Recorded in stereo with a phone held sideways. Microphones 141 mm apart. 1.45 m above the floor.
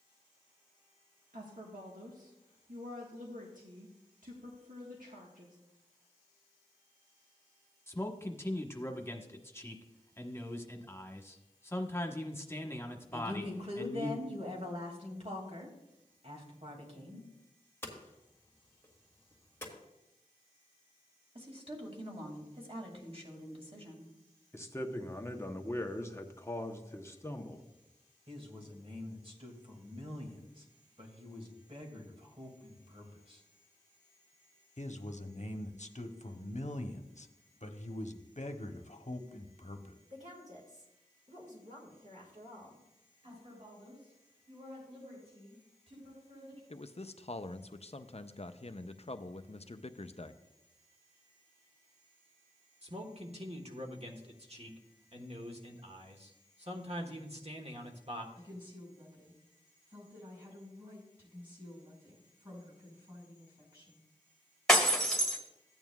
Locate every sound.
1.3 s a woman speaking: 70° right (ahead or behind), 1.4 m
7.9 s a man speaking: 20° left (ahead or behind), 1.1 m
13.1 s a woman speaking: 50° right (ahead or behind), 2.5 m
17.8 s hammering: 15° left (ahead or behind), 1.8 m
21.4 s a woman speaking: 45° right (ahead or behind), 2.5 m
24.5 s a man speaking: 20° left (ahead or behind), 0.9 m
28.3 s a man speaking: 40° right (ahead or behind), 2 m
34.8 s a man speaking: 55° left (ahead or behind), 0.9 m
40.1 s a woman speaking: 55° right (ahead or behind), 1.8 m
43.2 s a woman speaking: 50° right (ahead or behind), 5 m
46.7 s a man speaking: 50° left (ahead or behind), 0.5 m
52.8 s a man speaking: 45° right (ahead or behind), 1.3 m
58.3 s a woman speaking: 35° right (ahead or behind), 5.5 m
64.7 s breaking glass: 5° left (ahead or behind), 1.5 m